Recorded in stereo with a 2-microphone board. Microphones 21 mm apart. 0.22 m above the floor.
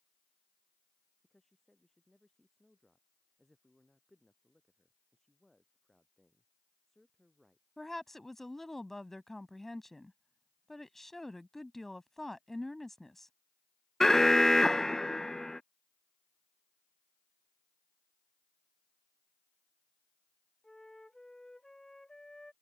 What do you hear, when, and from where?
1.2 s a man speaking: 20° left (ahead or behind)
7.8 s a woman speaking: 15° left (ahead or behind)
14.0 s an alarm: 15° left (ahead or behind)
20.6 s a flute: 35° left (ahead or behind)